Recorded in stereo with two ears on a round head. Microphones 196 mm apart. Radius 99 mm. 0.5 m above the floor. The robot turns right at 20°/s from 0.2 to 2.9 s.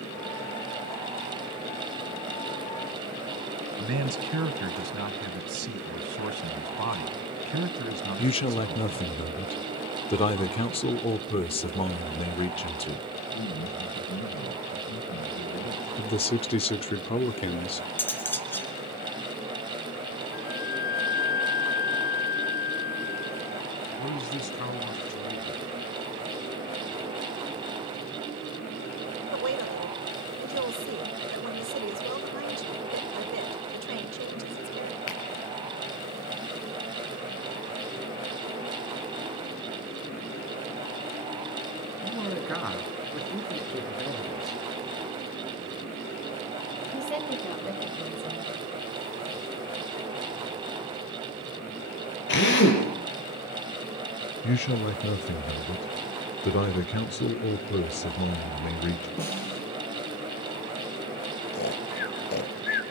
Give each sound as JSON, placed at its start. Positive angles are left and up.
{"t": 3.8, "sound": "a man speaking", "side_deg": -75, "distance_m": 3.0}
{"t": 8.2, "sound": "a man speaking", "side_deg": 25, "distance_m": 1.0}
{"t": 13.3, "sound": "a man speaking", "side_deg": 75, "distance_m": 6.5}
{"t": 16.0, "sound": "a man speaking", "side_deg": 25, "distance_m": 0.9}
{"t": 18.0, "sound": "cutlery clinking", "side_deg": 10, "distance_m": 3.5}
{"t": 20.3, "sound": "a flute", "side_deg": 50, "distance_m": 1.4}
{"t": 24.0, "sound": "a man speaking", "side_deg": 55, "distance_m": 3.5}
{"t": 29.3, "sound": "a woman speaking", "side_deg": -60, "distance_m": 1.7}
{"t": 35.1, "sound": "a finger snap", "side_deg": 70, "distance_m": 8.5}
{"t": 42.0, "sound": "a man speaking", "side_deg": 0, "distance_m": 6.5}
{"t": 46.9, "sound": "a woman speaking", "side_deg": 5, "distance_m": 10.0}
{"t": 52.3, "sound": "a drill", "side_deg": 55, "distance_m": 9.0}
{"t": 54.4, "sound": "a man speaking", "side_deg": 50, "distance_m": 1.4}
{"t": 59.2, "sound": "a snare drum", "side_deg": 10, "distance_m": 8.5}
{"t": 61.5, "sound": "snoring", "side_deg": 50, "distance_m": 1.8}